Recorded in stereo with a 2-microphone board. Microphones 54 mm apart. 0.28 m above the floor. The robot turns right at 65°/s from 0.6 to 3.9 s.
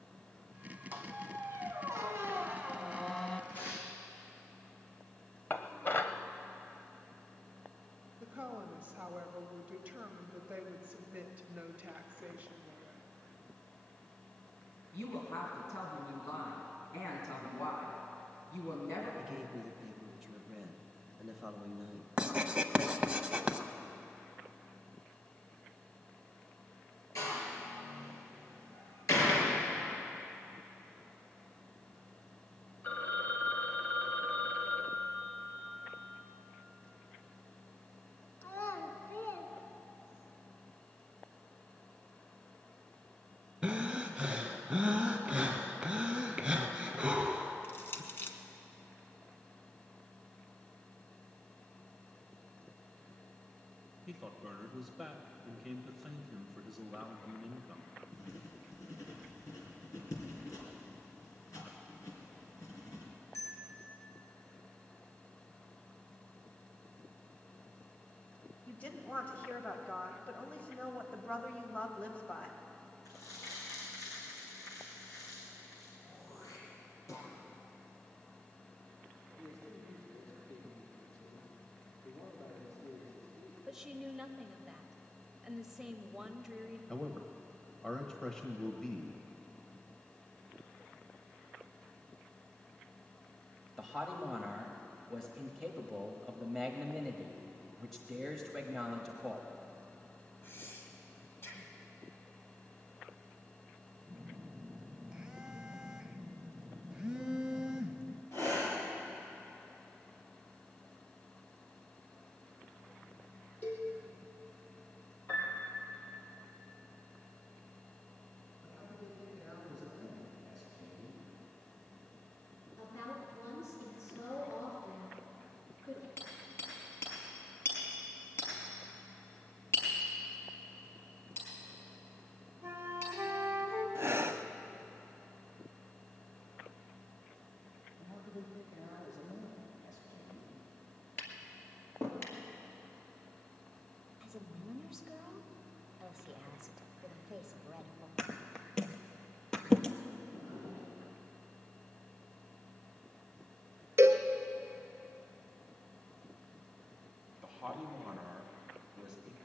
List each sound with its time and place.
0.9 s a squeak: 140° right, 1.1 m; by 3.4 s 20° left, 1.1 m
3.5 s tearing paper: 25° left (ahead or behind), 3 m; by 4.0 s 55° left (ahead or behind), 3 m
5.5 s dishes clattering: 40° left (ahead or behind), 0.7 m
8.2 s a woman speaking: 25° right (ahead or behind), 1.3 m
14.9 s a woman speaking: 65° left (ahead or behind), 2.5 m
19.2 s a man speaking: 10° right (ahead or behind), 1.0 m
22.2 s writing: 20° right (ahead or behind), 0.8 m
27.1 s a door slam: 75° left (ahead or behind), 4.5 m
32.8 s a phone ringing: 35° left (ahead or behind), 1.2 m
38.4 s a child speaking: 45° left (ahead or behind), 1.6 m
43.6 s breathing: 15° right (ahead or behind), 1.5 m
47.6 s crushing: 45° left (ahead or behind), 1.0 m
54.1 s a man speaking: 5° left (ahead or behind), 1.0 m
58.1 s writing: 75° left (ahead or behind), 3.5 m
63.3 s a bell: 70° left (ahead or behind), 4 m
68.7 s a woman speaking: 25° left (ahead or behind), 1.7 m
73.0 s crumpling: 85° left, 5.5 m
76.0 s throat clearing: 70° left (ahead or behind), 4.5 m
79.4 s a man speaking: 80° left, 6.5 m
83.7 s a woman speaking: 5° right (ahead or behind), 1.0 m
86.9 s a man speaking: 10° left (ahead or behind), 1.1 m
93.8 s a man speaking: 5° left (ahead or behind), 1.1 m
100.4 s breathing: 45° left (ahead or behind), 1.8 m
104.1 s a phone buzzing: 15° right (ahead or behind), 0.6 m
108.3 s breathing: 65° left (ahead or behind), 4.5 m
113.6 s a cowbell: 35° left (ahead or behind), 3 m
115.3 s a piano: 70° left (ahead or behind), 5.5 m
118.6 s a man speaking: 20° left (ahead or behind), 3.5 m
122.8 s a woman speaking: 60° left (ahead or behind), 5 m
126.2 s hammering: 50° left (ahead or behind), 5.5 m
132.6 s a flute: 40° right (ahead or behind), 1.5 m
133.9 s breathing: 55° right (ahead or behind), 0.7 m
138.0 s a man speaking: 80° left, 6 m
141.2 s tapping: 50° left (ahead or behind), 2 m
144.2 s a woman speaking: 10° right (ahead or behind), 0.9 m
148.2 s a thud: 10° left (ahead or behind), 0.9 m
150.3 s a drawer: 90° left, 5 m
154.0 s a cowbell: 55° right (ahead or behind), 1.2 m
157.4 s a man speaking: 10° right (ahead or behind), 1.2 m